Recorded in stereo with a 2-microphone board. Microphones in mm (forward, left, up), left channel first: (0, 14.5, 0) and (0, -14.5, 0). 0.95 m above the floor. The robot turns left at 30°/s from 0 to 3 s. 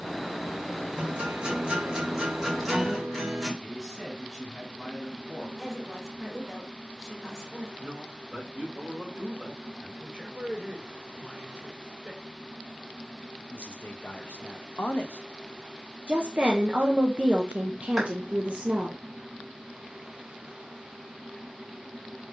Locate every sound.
1.0 s a guitar: 120° right, 1.8 m; by 3.5 s straight behind, 1.8 m
3.6 s a man speaking: centre (ahead or behind), 3 m
5.6 s a woman speaking: centre (ahead or behind), 1.4 m
7.8 s a man speaking: 40° right (ahead or behind), 2 m
10.0 s a man speaking: 35° right (ahead or behind), 1.0 m
13.5 s a man speaking: 75° left (ahead or behind), 0.7 m
16.1 s a woman speaking: 45° right (ahead or behind), 0.6 m
18.0 s a clap: 5° right (ahead or behind), 2 m